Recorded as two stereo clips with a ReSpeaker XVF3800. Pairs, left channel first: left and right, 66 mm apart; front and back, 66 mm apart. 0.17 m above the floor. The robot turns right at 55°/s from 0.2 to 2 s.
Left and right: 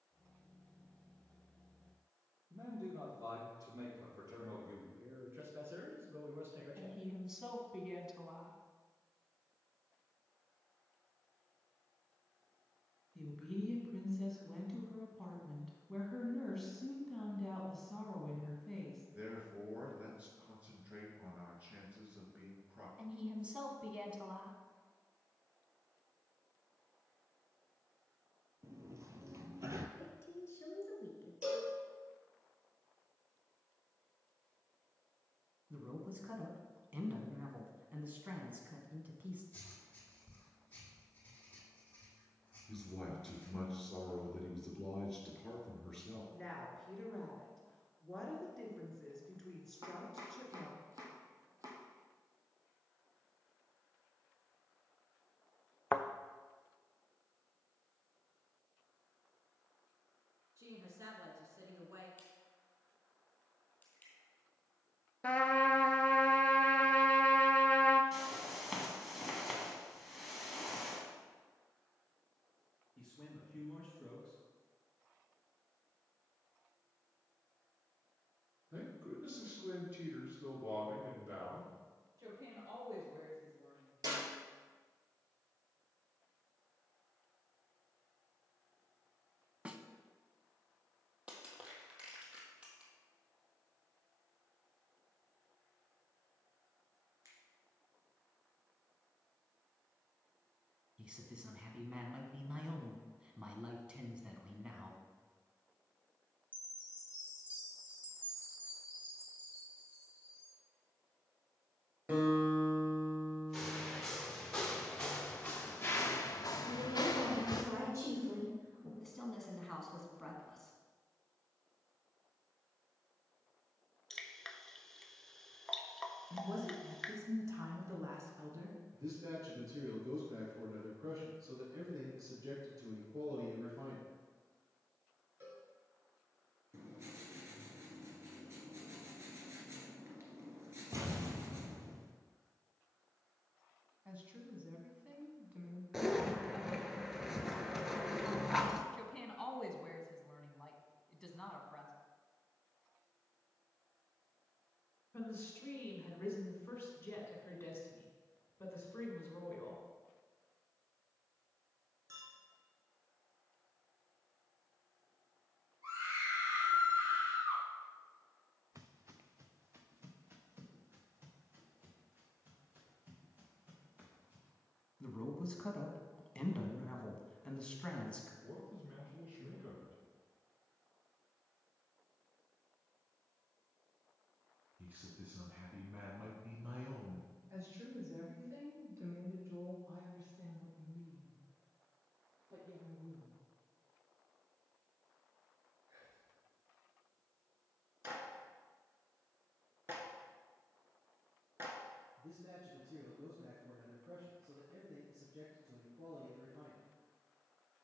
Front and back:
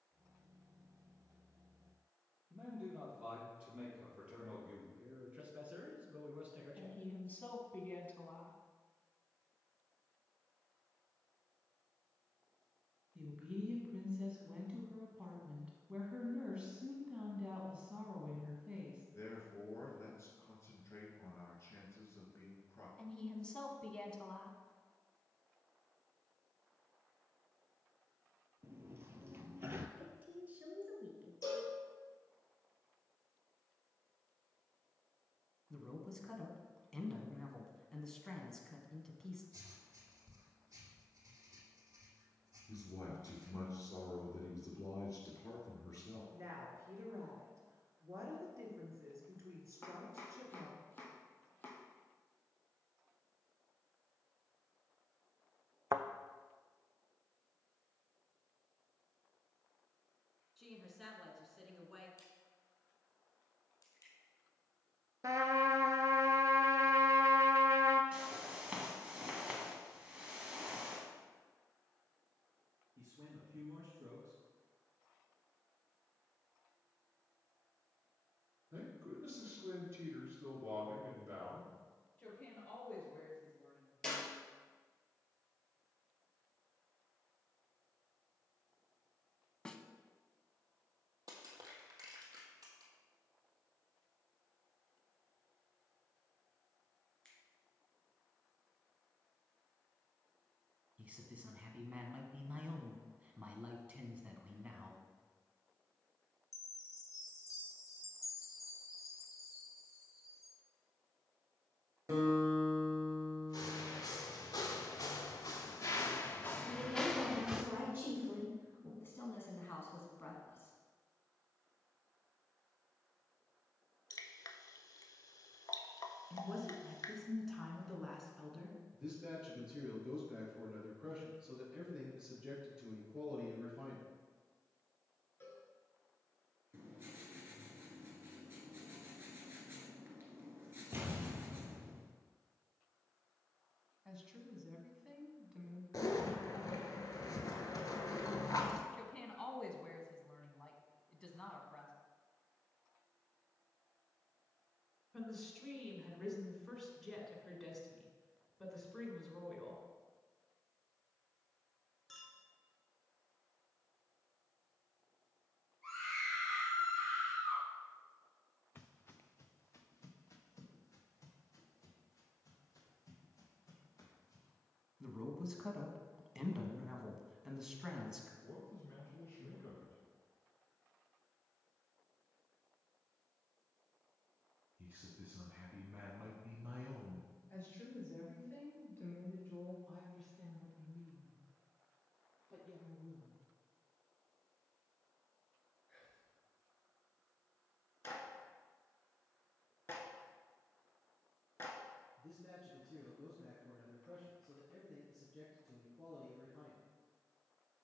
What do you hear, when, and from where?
2.5 s a man speaking: 110° right, 3.5 m
5.0 s a man speaking: 120° right, 1.4 m
6.8 s a woman speaking: 15° right, 1.1 m
13.2 s a woman speaking: 165° left, 1.4 m
19.1 s a man speaking: 30° right, 2 m
23.0 s a woman speaking: 50° right, 1.1 m
28.6 s a sliding door: 130° right, 0.6 m
30.0 s a woman speaking: 125° left, 1.8 m
31.4 s a cowbell: 20° right, 3 m
35.7 s a man speaking: 75° right, 1.2 m
39.5 s writing: 155° left, 1.8 m
42.7 s a man speaking: 5° left, 2 m
46.3 s a woman speaking: 170° left, 2 m
49.8 s chopping: 60° right, 1.4 m
55.9 s a thud: 155° left, 0.6 m
60.6 s a woman speaking: 90° right, 1.5 m
62.2 s a crack: 25° left, 2 m
65.2 s a trumpet: 155° left, 0.7 m
68.1 s a whoosh: 170° right, 1.5 m
73.0 s a man speaking: 165° left, 1.7 m
78.7 s a man speaking: 140° right, 2.5 m
82.2 s a woman speaking: 65° right, 3.5 m
84.0 s a clap: 80° right, 2.5 m
89.7 s a snare drum: 55° right, 0.5 m
91.3 s crushing: 160° right, 1.7 m
97.2 s a finger snap: 80° right, 2.5 m
101.0 s a man speaking: 145° right, 1.1 m
106.5 s a chime: 30° right, 1.7 m
112.1 s a guitar: 155° right, 2.5 m
113.5 s footsteps: straight ahead, 2.5 m; by 117.6 s 110° left, 1.0 m
116.6 s a woman speaking: 125° right, 3.5 m
119.0 s a woman speaking: 5° left, 1.4 m
124.1 s dripping: 5° left, 0.6 m
126.3 s a woman speaking: 90° right, 1.6 m
128.9 s a man speaking: 105° right, 3 m
135.4 s a cowbell: 45° right, 2.5 m
136.7 s writing: 130° right, 1.7 m
140.9 s an explosion: 125° right, 1.0 m
144.1 s a woman speaking: 115° right, 1.1 m
145.9 s a zipper: 5° right, 0.8 m
148.9 s a woman speaking: 30° left, 1.0 m
155.1 s a woman speaking: 85° left, 1.5 m
162.1 s a clink: 90° right, 1.6 m
165.8 s a scream: 80° right, 3.5 m
168.8 s footsteps: 55° right, 0.7 m; by 174.5 s 30° right, 3.5 m
175.0 s a man speaking: 115° left, 1.0 m
178.4 s a man speaking: 35° right, 3 m
184.8 s a man speaking: 135° right, 1.3 m
187.5 s a woman speaking: 55° right, 3 m
189.9 s a woman speaking: 90° right, 3.5 m
195.9 s whispering: 80° right, 2.5 m
198.0 s a clap: 45° right, 1.5 m
202.2 s a man speaking: 85° right, 1.9 m